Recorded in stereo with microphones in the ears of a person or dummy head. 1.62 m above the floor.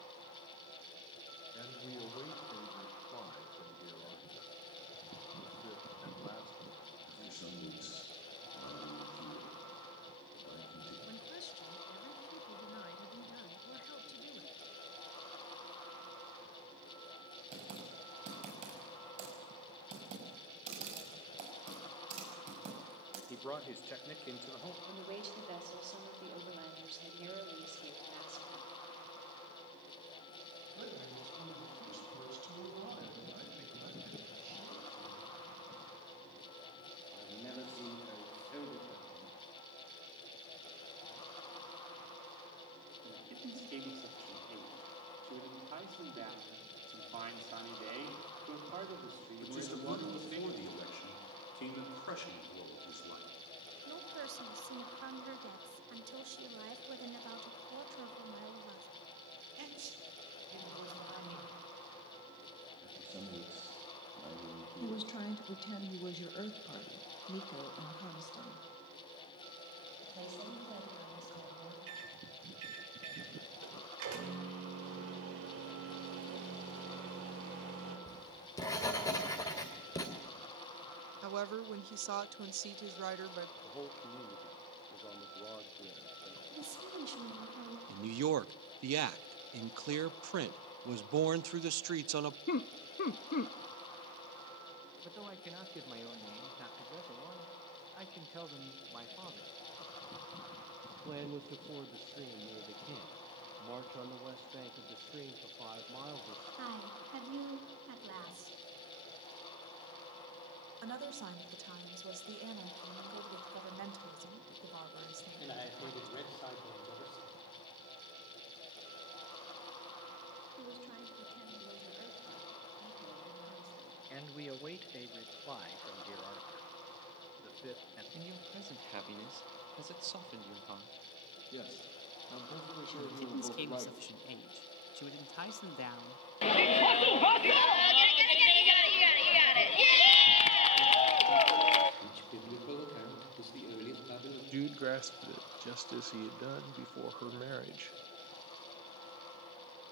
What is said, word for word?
As we await a reply from the officer, the fifth and last one. For some weeks, I will do it. I continue. When questioned, everything he denied having done or helped to do it. He brought his Technic into the home. On the way to the vessel, some of the overlanders had narrowly escaped massacre. Redman was one of the first birds to arrive, and I think Redman was shocked. I've never seen her so determined. The kitten's baby section eight. She would entice him down some fine sunny day to a part of the street where the one before the election came a crushing blow of his life. No person was seen upon her decks until she arrived within about a quarter of a mile of us. Hence, it was money. After some weeks, I will... He was trying to pretend he was your Earth party, Nico and Harveston. Placing the letter on his table. However, when he sought to unseat his rider by... The whole community was on the broad grid. In New York, the act, in clear print, was borne through the streets on a... Hmm, hmm, hmm. But though I cannot give my own name, not possess one, I can tell them my father. The plan was to ford the stream near the camp, march on the west bank of the stream for five miles or so. Hi, have you at last? Another sign of the times was the anarchy mingled with governmentalism the barbarous thing. And I hated red sideboards ever since. He was trying to pretend he was an Earth. And we await a reply from dear Arthur. The fifth, and in your present happiness, has it softened you, Hans? Yes. I'm perfectly sure you will both came of sufficient age. She would entice them down. Hustle! Hustle! You got it, you got it, you got it, you got it, you got it! Yeah! Which biblical account is the earliest Babylon? Jude grasped it, just as he had done before her marriage.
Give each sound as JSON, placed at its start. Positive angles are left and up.
{"t": 1.5, "sound": "a man speaking", "side_deg": 25, "distance_m": 1.6}
{"t": 7.0, "sound": "a man speaking", "side_deg": 80, "distance_m": 3.5}
{"t": 11.1, "sound": "a woman speaking", "side_deg": 65, "distance_m": 1.4}
{"t": 17.5, "sound": "typing on a keyboard", "side_deg": -40, "distance_m": 6.5}
{"t": 23.3, "sound": "a man speaking", "side_deg": 10, "distance_m": 1.5}
{"t": 24.9, "sound": "a woman speaking", "side_deg": -35, "distance_m": 4.5}
{"t": 30.8, "sound": "a man speaking", "side_deg": -55, "distance_m": 9.5}
{"t": 37.1, "sound": "a man speaking", "side_deg": 10, "distance_m": 3.5}
{"t": 43.0, "sound": "a man speaking", "side_deg": -40, "distance_m": 4.0}
{"t": 49.4, "sound": "a man speaking", "side_deg": 70, "distance_m": 5.0}
{"t": 53.9, "sound": "a woman speaking", "side_deg": -65, "distance_m": 1.5}
{"t": 59.5, "sound": "a man speaking", "side_deg": -70, "distance_m": 4.5}
{"t": 62.8, "sound": "a man speaking", "side_deg": -15, "distance_m": 3.5}
{"t": 64.8, "sound": "a woman speaking", "side_deg": 20, "distance_m": 2.0}
{"t": 70.0, "sound": "a woman speaking", "side_deg": -25, "distance_m": 9.0}
{"t": 71.9, "sound": "a microwave", "side_deg": -75, "distance_m": 6.5}
{"t": 78.1, "sound": "writing", "side_deg": 25, "distance_m": 2.5}
{"t": 81.2, "sound": "a woman speaking", "side_deg": -85, "distance_m": 0.5}
{"t": 83.6, "sound": "a man speaking", "side_deg": 15, "distance_m": 1.3}
{"t": 86.5, "sound": "a woman speaking", "side_deg": -60, "distance_m": 3.5}
{"t": 87.9, "sound": "a man speaking", "side_deg": -80, "distance_m": 0.7}
{"t": 92.5, "sound": "laughter", "side_deg": 55, "distance_m": 0.6}
{"t": 95.0, "sound": "a man speaking", "side_deg": -5, "distance_m": 0.9}
{"t": 100.9, "sound": "a man speaking", "side_deg": -15, "distance_m": 0.9}
{"t": 106.6, "sound": "a woman speaking", "side_deg": -80, "distance_m": 2.5}
{"t": 110.8, "sound": "a woman speaking", "side_deg": -75, "distance_m": 1.8}
{"t": 115.4, "sound": "a man speaking", "side_deg": 20, "distance_m": 4.5}
{"t": 120.6, "sound": "a woman speaking", "side_deg": -40, "distance_m": 3.5}
{"t": 124.1, "sound": "a man speaking", "side_deg": 10, "distance_m": 0.7}
{"t": 128.1, "sound": "a man speaking", "side_deg": -40, "distance_m": 1.0}
{"t": 131.5, "sound": "a man speaking", "side_deg": 25, "distance_m": 2.5}
{"t": 133.0, "sound": "a man speaking", "side_deg": 80, "distance_m": 0.7}
{"t": 136.4, "sound": "a shout", "side_deg": 35, "distance_m": 0.7}
{"t": 142.0, "sound": "a man speaking", "side_deg": 40, "distance_m": 4.5}
{"t": 144.5, "sound": "a man speaking", "side_deg": -40, "distance_m": 0.6}